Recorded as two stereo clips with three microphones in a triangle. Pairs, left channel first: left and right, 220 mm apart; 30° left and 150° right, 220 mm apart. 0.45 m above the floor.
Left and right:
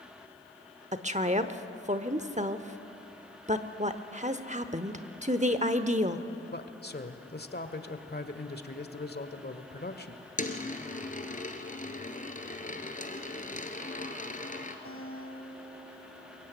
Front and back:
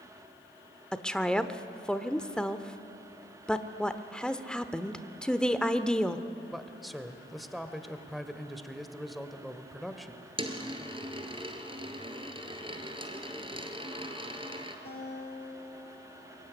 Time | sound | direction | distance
0.9 | a woman speaking | 55° right | 1.0 m
6.5 | a man speaking | 120° left | 1.5 m
10.4 | a dropped coin | 145° left | 2.0 m
14.8 | a guitar | 75° left | 6.5 m